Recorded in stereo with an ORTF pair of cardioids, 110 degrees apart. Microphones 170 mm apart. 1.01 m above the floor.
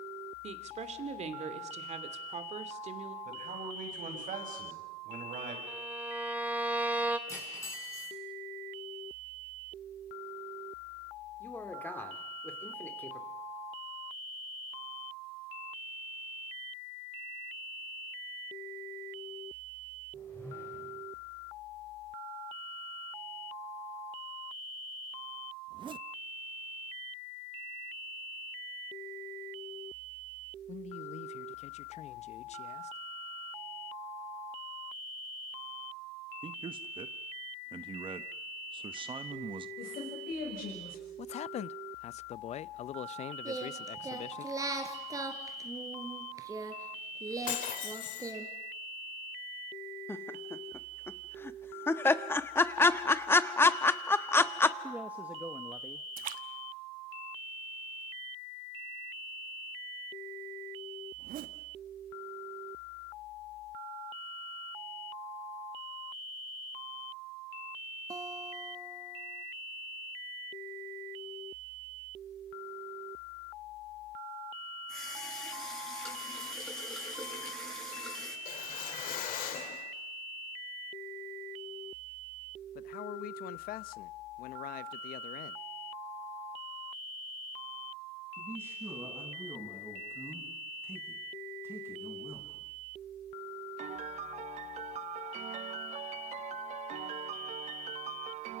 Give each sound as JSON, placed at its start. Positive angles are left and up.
{"t": 0.4, "sound": "a woman speaking", "azimuth_deg": -45, "distance_m": 2.5}
{"t": 3.2, "sound": "a man speaking", "azimuth_deg": -60, "distance_m": 8.5}
{"t": 5.7, "sound": "a violin", "azimuth_deg": -10, "distance_m": 1.5}
{"t": 7.3, "sound": "cutlery clinking", "azimuth_deg": 20, "distance_m": 7.0}
{"t": 11.4, "sound": "a man speaking", "azimuth_deg": 10, "distance_m": 3.5}
{"t": 20.1, "sound": "a whoosh", "azimuth_deg": 15, "distance_m": 6.0}
{"t": 25.7, "sound": "a zipper", "azimuth_deg": -30, "distance_m": 0.5}
{"t": 30.7, "sound": "a man speaking", "azimuth_deg": 45, "distance_m": 1.0}
{"t": 36.4, "sound": "a man speaking", "azimuth_deg": -30, "distance_m": 1.0}
{"t": 39.8, "sound": "a woman speaking", "azimuth_deg": 65, "distance_m": 6.5}
{"t": 41.2, "sound": "a man speaking", "azimuth_deg": 45, "distance_m": 0.5}
{"t": 43.5, "sound": "singing", "azimuth_deg": -20, "distance_m": 3.0}
{"t": 47.5, "sound": "breaking glass", "azimuth_deg": 60, "distance_m": 1.5}
{"t": 50.1, "sound": "laughter", "azimuth_deg": 15, "distance_m": 1.4}
{"t": 54.8, "sound": "a man speaking", "azimuth_deg": -10, "distance_m": 1.1}
{"t": 56.2, "sound": "a splash", "azimuth_deg": -60, "distance_m": 1.1}
{"t": 61.2, "sound": "a zipper", "azimuth_deg": -65, "distance_m": 1.8}
{"t": 68.1, "sound": "a guitar", "azimuth_deg": -20, "distance_m": 1.1}
{"t": 74.9, "sound": "a running tap", "azimuth_deg": 5, "distance_m": 9.5}
{"t": 78.5, "sound": "a whoosh", "azimuth_deg": 65, "distance_m": 3.5}
{"t": 82.8, "sound": "a man speaking", "azimuth_deg": 70, "distance_m": 0.8}
{"t": 88.4, "sound": "a man speaking", "azimuth_deg": -15, "distance_m": 8.0}
{"t": 93.8, "sound": "a piano", "azimuth_deg": -50, "distance_m": 0.5}